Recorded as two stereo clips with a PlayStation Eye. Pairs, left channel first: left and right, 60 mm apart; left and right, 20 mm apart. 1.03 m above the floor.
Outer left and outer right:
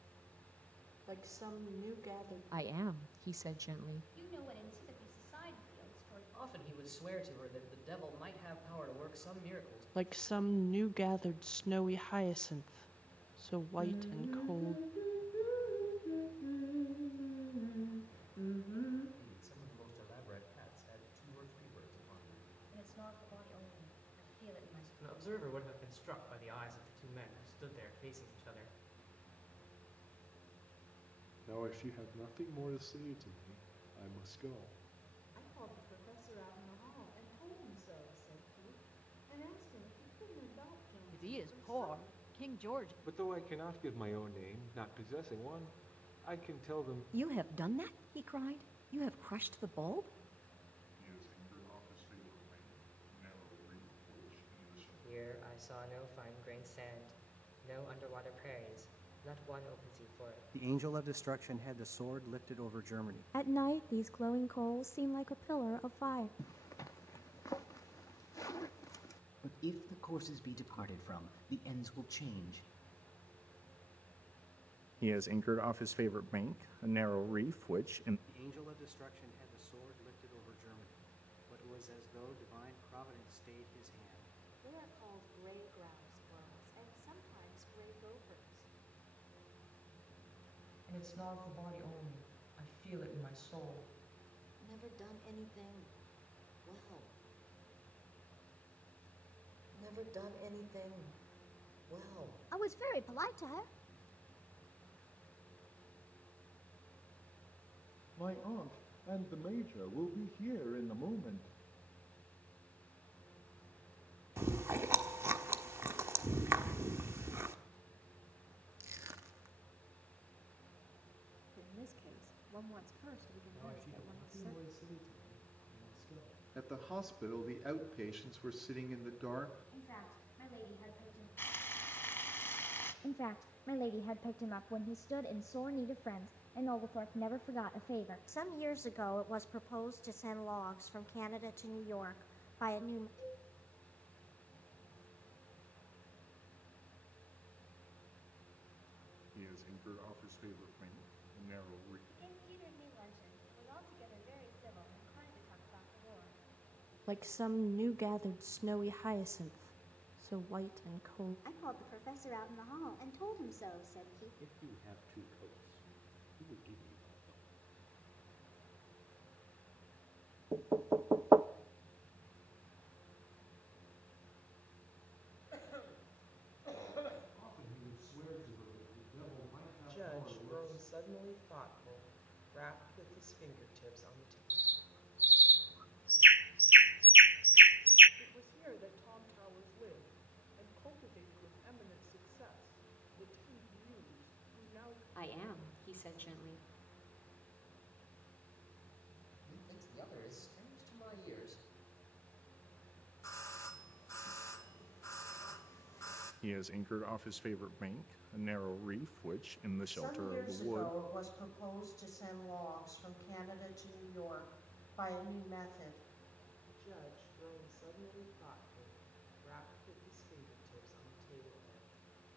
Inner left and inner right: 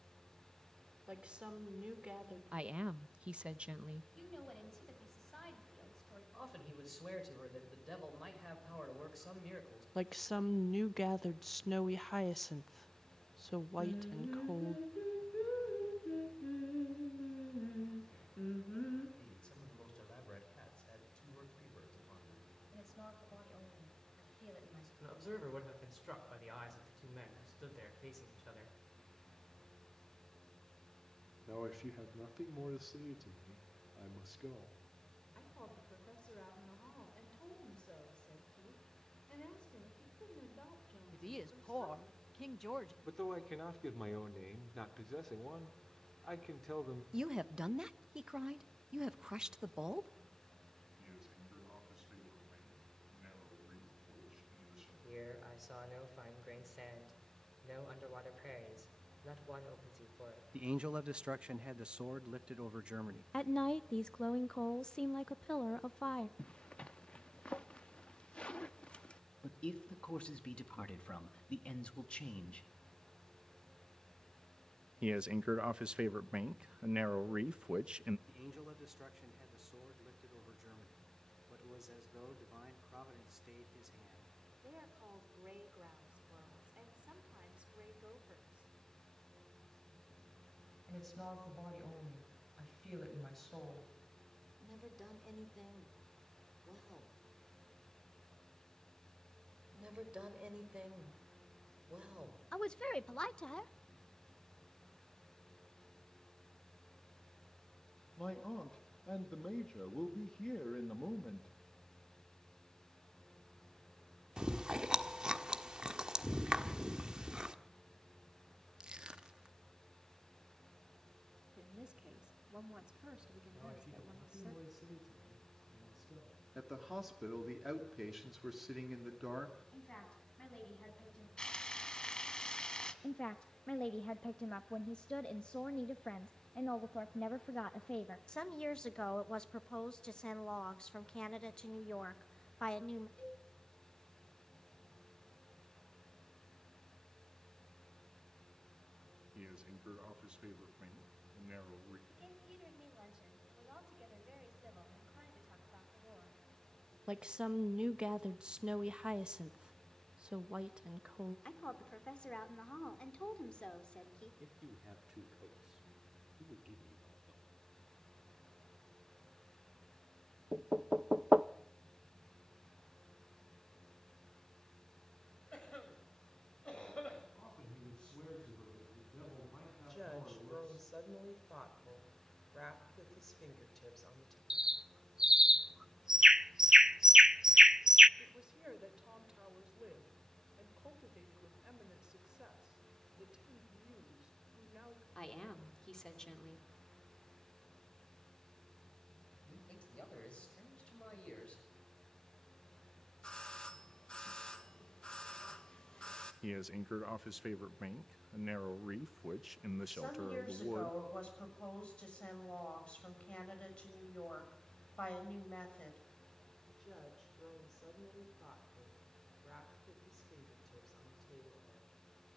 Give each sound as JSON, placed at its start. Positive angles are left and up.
{"t": 1.1, "sound": "a woman speaking", "side_deg": -65, "distance_m": 3.5}
{"t": 2.5, "sound": "a woman speaking", "side_deg": -65, "distance_m": 0.7}
{"t": 4.2, "sound": "a woman speaking", "side_deg": 15, "distance_m": 5.5}
{"t": 6.3, "sound": "a man speaking", "side_deg": 10, "distance_m": 5.5}
{"t": 9.9, "sound": "a woman speaking", "side_deg": 10, "distance_m": 0.6}
{"t": 13.8, "sound": "singing", "side_deg": 65, "distance_m": 5.0}
{"t": 19.2, "sound": "a man speaking", "side_deg": 50, "distance_m": 5.5}
{"t": 22.7, "sound": "a woman speaking", "side_deg": 15, "distance_m": 5.0}
{"t": 25.0, "sound": "a man speaking", "side_deg": 5, "distance_m": 3.5}
{"t": 31.5, "sound": "a man speaking", "side_deg": 0, "distance_m": 2.5}
{"t": 35.4, "sound": "a woman speaking", "side_deg": 50, "distance_m": 4.0}
{"t": 41.1, "sound": "a woman speaking", "side_deg": 15, "distance_m": 0.8}
{"t": 43.0, "sound": "a man speaking", "side_deg": 15, "distance_m": 2.0}
{"t": 47.1, "sound": "a woman speaking", "side_deg": -35, "distance_m": 0.9}
{"t": 51.0, "sound": "a man speaking", "side_deg": -20, "distance_m": 7.0}
{"t": 55.0, "sound": "a man speaking", "side_deg": 0, "distance_m": 3.5}
{"t": 60.5, "sound": "a man speaking", "side_deg": -55, "distance_m": 0.7}
{"t": 63.3, "sound": "a woman speaking", "side_deg": 45, "distance_m": 0.6}
{"t": 66.4, "sound": "a zipper", "side_deg": 65, "distance_m": 0.7}
{"t": 69.4, "sound": "a man speaking", "side_deg": 70, "distance_m": 1.8}
{"t": 75.0, "sound": "a man speaking", "side_deg": -50, "distance_m": 0.7}
{"t": 78.3, "sound": "a man speaking", "side_deg": -15, "distance_m": 2.5}
{"t": 84.6, "sound": "a woman speaking", "side_deg": -80, "distance_m": 2.5}
{"t": 90.9, "sound": "a woman speaking", "side_deg": 10, "distance_m": 7.5}
{"t": 94.6, "sound": "a woman speaking", "side_deg": 5, "distance_m": 3.5}
{"t": 99.7, "sound": "a woman speaking", "side_deg": -60, "distance_m": 3.5}
{"t": 102.5, "sound": "a woman speaking", "side_deg": 50, "distance_m": 0.7}
{"t": 108.2, "sound": "a man speaking", "side_deg": 40, "distance_m": 1.7}
{"t": 114.4, "sound": "chewing", "side_deg": -45, "distance_m": 1.2}
{"t": 118.8, "sound": "crushing", "side_deg": -50, "distance_m": 1.4}
{"t": 121.6, "sound": "a woman speaking", "side_deg": -50, "distance_m": 3.0}
{"t": 123.5, "sound": "a man speaking", "side_deg": 0, "distance_m": 9.0}
{"t": 126.5, "sound": "a man speaking", "side_deg": -5, "distance_m": 2.5}
{"t": 129.7, "sound": "a woman speaking", "side_deg": 45, "distance_m": 9.5}
{"t": 131.4, "sound": "frying", "side_deg": 40, "distance_m": 1.3}
{"t": 133.0, "sound": "a woman speaking", "side_deg": 55, "distance_m": 0.8}
{"t": 138.3, "sound": "a woman speaking", "side_deg": 45, "distance_m": 1.2}
{"t": 143.2, "sound": "a cowbell", "side_deg": 75, "distance_m": 4.0}
{"t": 149.3, "sound": "a man speaking", "side_deg": -50, "distance_m": 2.5}
{"t": 152.1, "sound": "a woman speaking", "side_deg": -30, "distance_m": 5.0}
{"t": 157.1, "sound": "a woman speaking", "side_deg": -50, "distance_m": 1.0}
{"t": 161.4, "sound": "a woman speaking", "side_deg": 60, "distance_m": 2.5}
{"t": 164.4, "sound": "a man speaking", "side_deg": -35, "distance_m": 2.0}
{"t": 170.5, "sound": "knocking", "side_deg": -50, "distance_m": 0.5}
{"t": 175.5, "sound": "a cough", "side_deg": 60, "distance_m": 6.0}
{"t": 177.3, "sound": "a man speaking", "side_deg": 40, "distance_m": 7.5}
{"t": 179.8, "sound": "a woman speaking", "side_deg": 15, "distance_m": 4.0}
{"t": 184.5, "sound": "a bird", "side_deg": -35, "distance_m": 0.5}
{"t": 188.2, "sound": "a woman speaking", "side_deg": -40, "distance_m": 3.5}
{"t": 195.2, "sound": "a woman speaking", "side_deg": 30, "distance_m": 3.0}
{"t": 199.5, "sound": "a man speaking", "side_deg": 70, "distance_m": 7.0}
{"t": 203.2, "sound": "a doorbell", "side_deg": 50, "distance_m": 1.8}
{"t": 206.4, "sound": "a man speaking", "side_deg": -5, "distance_m": 0.6}
{"t": 209.9, "sound": "a woman speaking", "side_deg": 70, "distance_m": 6.5}
{"t": 216.7, "sound": "a woman speaking", "side_deg": 15, "distance_m": 4.0}